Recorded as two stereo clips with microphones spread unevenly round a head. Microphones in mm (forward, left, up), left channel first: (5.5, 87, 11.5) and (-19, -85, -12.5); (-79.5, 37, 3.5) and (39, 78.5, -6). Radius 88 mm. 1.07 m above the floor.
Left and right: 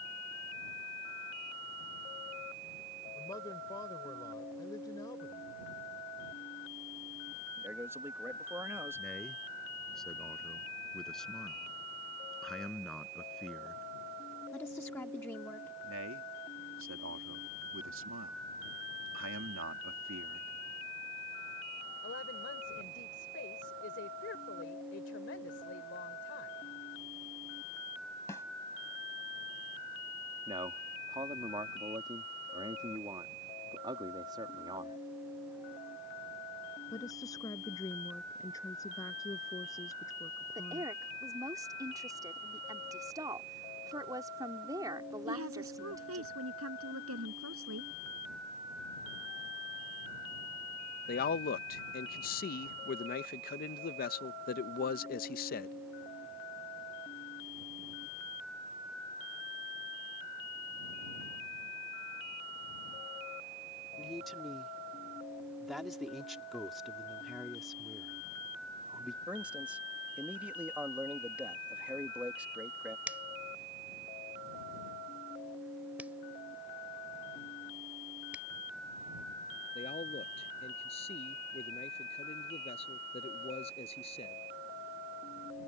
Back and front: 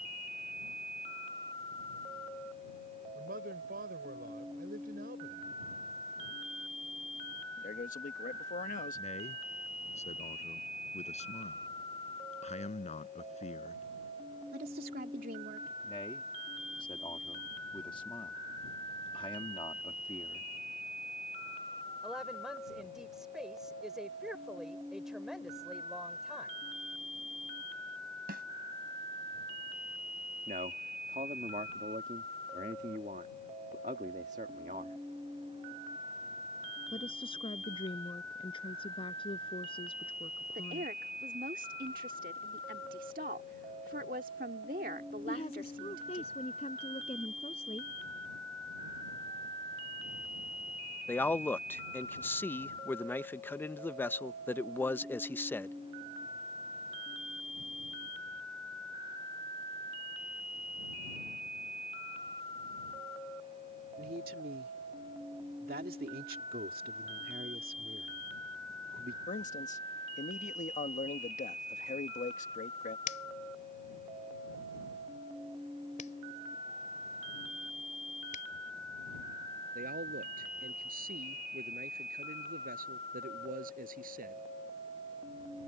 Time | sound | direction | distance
3.1 | a man speaking | 10° left | ?
7.6 | a man speaking | 175° right | ?
8.9 | a man speaking | 170° left | ?
14.5 | a woman speaking | 5° left | ?
15.8 | a man speaking | 95° right | ?
22.0 | a woman speaking | 105° left | ?
28.3 | a snare drum | 5° left | ?
30.5 | a man speaking | 30° right | ?
36.9 | a woman speaking | 155° left | ?
40.5 | a woman speaking | 25° right | ?
45.3 | a woman speaking | 100° right | ?
51.1 | a man speaking | 125° left | ?
64.0 | a man speaking | 10° right | ?
69.3 | a man speaking | straight behind | ?
73.1 | a finger snap | straight behind | ?
79.8 | a man speaking | 25° left | ?